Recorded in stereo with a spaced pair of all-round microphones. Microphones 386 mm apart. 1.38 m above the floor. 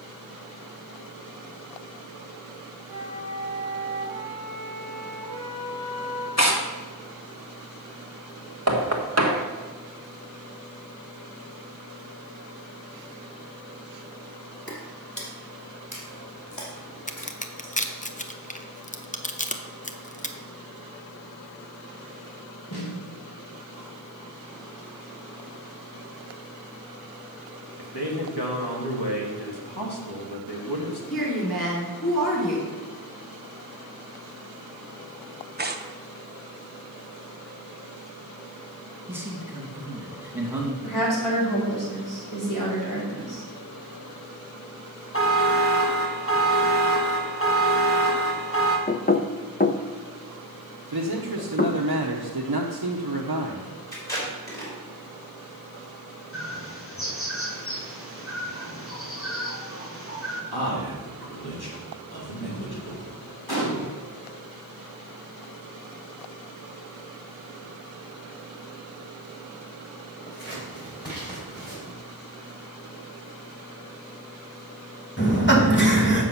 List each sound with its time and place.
2.9 s a flute: 55° left (ahead or behind), 2.5 m
6.4 s tearing paper: 45° left (ahead or behind), 1.2 m
8.7 s knocking: 40° right (ahead or behind), 1.1 m
14.7 s footsteps: 30° left (ahead or behind), 1.9 m; by 17.7 s 50° left (ahead or behind), 4 m
17.1 s a crack: 20° left (ahead or behind), 0.7 m
22.7 s a snare drum: 80° left, 2.5 m
27.8 s a man speaking: 85° left, 2.0 m
31.1 s a woman speaking: 30° left (ahead or behind), 3.5 m
35.6 s tearing paper: 25° right (ahead or behind), 0.7 m
39.1 s a man speaking: 5° right (ahead or behind), 2 m
40.8 s a woman speaking: 50° left (ahead or behind), 4.5 m
45.1 s a buzzer: 35° left (ahead or behind), 1.4 m
48.9 s knocking: 25° left (ahead or behind), 0.5 m
50.9 s a man speaking: 70° right (ahead or behind), 0.9 m
53.9 s tape being pulled: 25° left (ahead or behind), 3.5 m
56.3 s a bird: 35° left (ahead or behind), 1.5 m
60.5 s a man speaking: 70° left (ahead or behind), 3.5 m
63.5 s a gunshot: 75° left (ahead or behind), 3 m
70.3 s scissors: 25° left (ahead or behind), 4 m
75.2 s laughter: 30° left (ahead or behind), 2 m